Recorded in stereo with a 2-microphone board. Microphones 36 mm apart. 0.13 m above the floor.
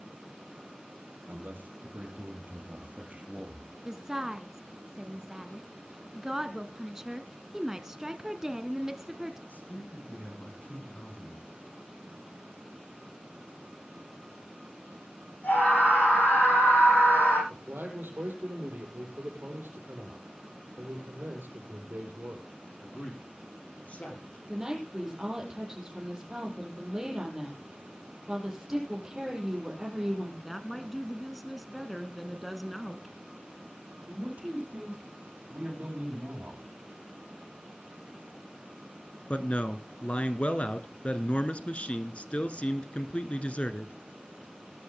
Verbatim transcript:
Unless they're going to have a fresh war. Besides, said Miss Abbott, God will punish her. He might strike her dead in the midst of her... T- Speaking of our King Harvey. The flag was hoisted immediately for the ponies to come out, and we commenced with the day's work. Agreed. Set. The knife frees all it touches from the spells that have been laid on them, while the stick will carry you wherever you want. That might do the business better than it does now. What do you think we are going now? But no, lying well out, that enormous machine still seemed completely deserted.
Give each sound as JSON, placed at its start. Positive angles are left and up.
{"t": 1.3, "sound": "a man speaking", "side_deg": -70, "distance_m": 4.5}
{"t": 3.9, "sound": "a woman speaking", "side_deg": -15, "distance_m": 1.1}
{"t": 9.5, "sound": "a man speaking", "side_deg": 60, "distance_m": 10.0}
{"t": 15.4, "sound": "a scream", "side_deg": 65, "distance_m": 7.0}
{"t": 17.5, "sound": "a man speaking", "side_deg": -70, "distance_m": 5.0}
{"t": 22.8, "sound": "a man speaking", "side_deg": 40, "distance_m": 4.5}
{"t": 24.5, "sound": "a woman speaking", "side_deg": -20, "distance_m": 5.5}
{"t": 30.4, "sound": "a woman speaking", "side_deg": 0, "distance_m": 1.1}
{"t": 34.1, "sound": "a man speaking", "side_deg": -40, "distance_m": 7.0}
{"t": 39.3, "sound": "a man speaking", "side_deg": 40, "distance_m": 1.3}